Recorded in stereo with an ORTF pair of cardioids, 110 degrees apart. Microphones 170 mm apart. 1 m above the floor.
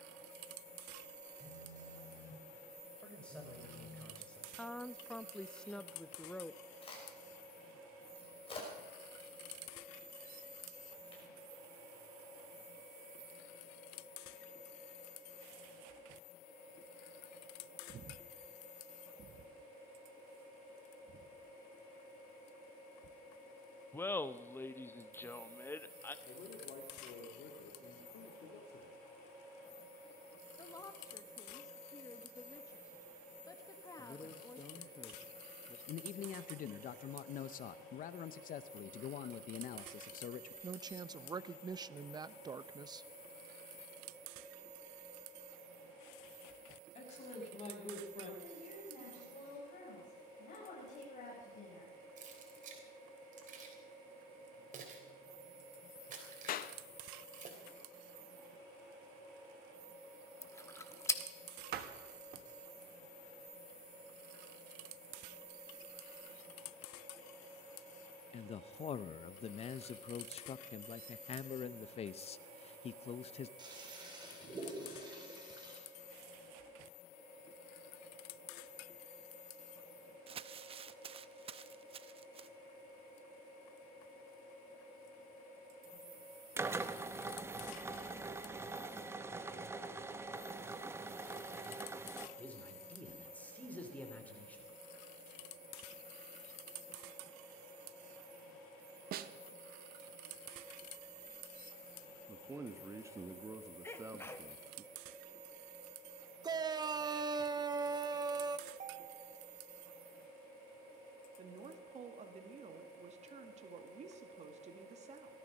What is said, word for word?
Hans promptly snubbed with the rope. Well, ladies and gentlemen, I would like to the lobster king appeared with the riches, but the crowd In the evening after dinner, Doctor Martineau sought, rather unsuccessfully, to go on with the analysis of Sir Richard. No chance of recognition in that darkness. Excellent, my good friend. The horror of the man's approach struck him like a hammer in the face. He closed his... The point is reached in the growth of the establishment. The north pole of the needle was turned to what we suppose to be the south.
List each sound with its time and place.
1.4 s a phone buzzing: 20° right, 3.5 m
3.0 s a man speaking: 5° left, 4 m
4.6 s a woman speaking: 5° left, 0.5 m
6.8 s a crack: 35° left, 6 m
17.9 s breathing: 35° right, 0.7 m
23.9 s laughter: 15° left, 0.7 m
26.2 s a man speaking: 70° left, 2 m
30.6 s a woman speaking: 20° left, 1.0 m
34.0 s a man speaking: 25° left, 1.0 m
35.9 s a man speaking: 55° left, 0.6 m
40.6 s a woman speaking: 25° right, 0.6 m
47.0 s a woman speaking: 40° left, 5.5 m
48.4 s a woman speaking: 50° left, 5.5 m
52.2 s keys jangling: 50° right, 3.5 m
56.5 s a clap: 60° left, 0.7 m
60.4 s chewing: 15° left, 1.2 m
61.7 s a door slam: 70° right, 1.3 m
68.3 s a man speaking: 40° left, 0.6 m
73.6 s a toilet flushing: 25° right, 3.5 m
80.3 s crumpling: 35° right, 0.7 m
86.6 s a drill: 15° right, 0.9 m
92.4 s a man speaking: 10° left, 2.5 m
99.1 s a snare drum: 65° right, 0.9 m
102.3 s a man speaking: 15° right, 1.0 m
103.8 s a sneeze: 15° left, 1.4 m
106.4 s a shout: 25° right, 1.0 m
108.7 s a ringtone: 50° right, 1.3 m
111.4 s a woman speaking: 45° right, 2 m